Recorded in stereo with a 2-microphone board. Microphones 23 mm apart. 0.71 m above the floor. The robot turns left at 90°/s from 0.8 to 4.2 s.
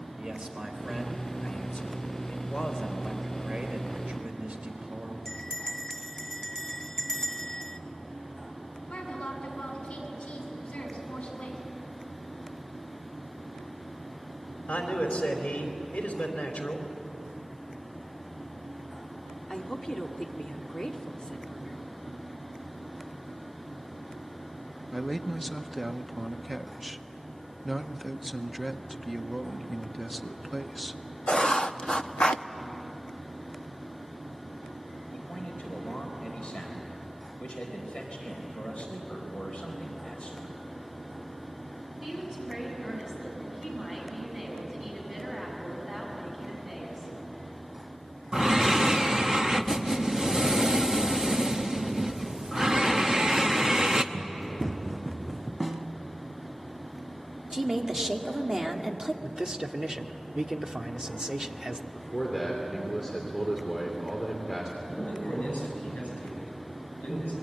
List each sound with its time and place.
0.2 s a man speaking: 145° right, 3 m; by 5.2 s 95° right, 3 m
5.2 s a bell: 30° left (ahead or behind), 0.9 m
8.9 s a woman speaking: 55° left (ahead or behind), 6.5 m
14.7 s a man speaking: 70° left (ahead or behind), 3.5 m
19.5 s a woman speaking: 40° left (ahead or behind), 1.5 m
24.9 s a man speaking: 5° right (ahead or behind), 0.8 m
31.3 s writing: 55° left (ahead or behind), 0.5 m
35.1 s a man speaking: 50° left (ahead or behind), 3.5 m
42.0 s a woman speaking: 20° right (ahead or behind), 7.5 m
48.3 s breathing: 35° right (ahead or behind), 0.8 m
54.1 s running footsteps: 20° left (ahead or behind), 2 m; by 55.5 s 15° right (ahead or behind), 2.5 m
55.6 s a snare drum: 15° right (ahead or behind), 1.1 m
57.5 s a woman speaking: 30° right (ahead or behind), 1.9 m
59.2 s a man speaking: 40° right (ahead or behind), 1.3 m
62.0 s a man speaking: 10° left (ahead or behind), 2.5 m
64.9 s a man speaking: 70° left (ahead or behind), 10 m